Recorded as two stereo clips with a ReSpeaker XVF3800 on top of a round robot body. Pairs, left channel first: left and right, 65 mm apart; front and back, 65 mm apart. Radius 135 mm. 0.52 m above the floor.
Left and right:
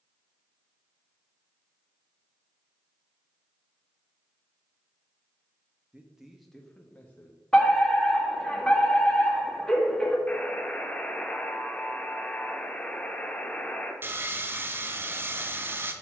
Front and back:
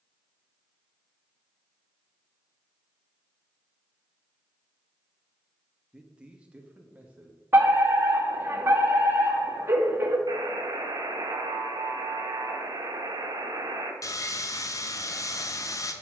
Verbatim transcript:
With these different methods,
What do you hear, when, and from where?
5.9 s a man speaking: 130° right, 1.0 m; by 7.4 s 125° left, 1.2 m
7.5 s a fire alarm: 165° left, 2.0 m
10.3 s a buzzer: 160° left, 1.9 m
14.0 s sawing: 35° right, 0.8 m